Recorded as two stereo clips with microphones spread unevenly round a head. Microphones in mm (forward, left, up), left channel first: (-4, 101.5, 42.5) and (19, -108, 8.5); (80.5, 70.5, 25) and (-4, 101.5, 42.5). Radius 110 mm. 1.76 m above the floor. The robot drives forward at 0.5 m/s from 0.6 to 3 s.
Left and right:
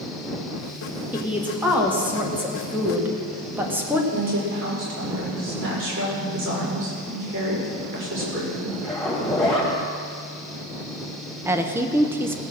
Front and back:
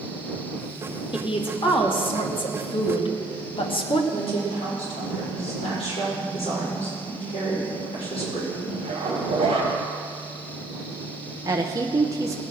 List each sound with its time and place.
1.1 s a woman speaking: straight ahead, 2.5 m
4.1 s a woman speaking: 55° right, 6 m
8.8 s a zipper: 175° right, 3 m
11.4 s a woman speaking: 170° right, 0.7 m